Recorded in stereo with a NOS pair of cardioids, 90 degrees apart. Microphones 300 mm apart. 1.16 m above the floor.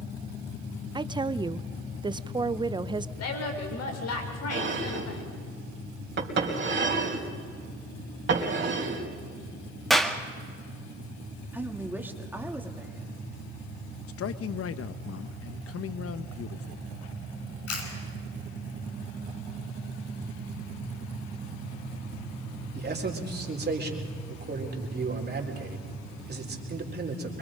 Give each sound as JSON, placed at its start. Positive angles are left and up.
{"t": 0.9, "sound": "a woman speaking", "azimuth_deg": -15, "distance_m": 0.6}
{"t": 3.2, "sound": "a woman speaking", "azimuth_deg": 65, "distance_m": 4.5}
{"t": 4.5, "sound": "dishes clattering", "azimuth_deg": -45, "distance_m": 4.0}
{"t": 9.9, "sound": "a clap", "azimuth_deg": 0, "distance_m": 1.9}
{"t": 11.5, "sound": "a woman speaking", "azimuth_deg": -5, "distance_m": 2.5}
{"t": 14.1, "sound": "a man speaking", "azimuth_deg": 55, "distance_m": 1.0}
{"t": 17.7, "sound": "a camera shutter", "azimuth_deg": 60, "distance_m": 6.5}
{"t": 22.8, "sound": "a man speaking", "azimuth_deg": -35, "distance_m": 4.0}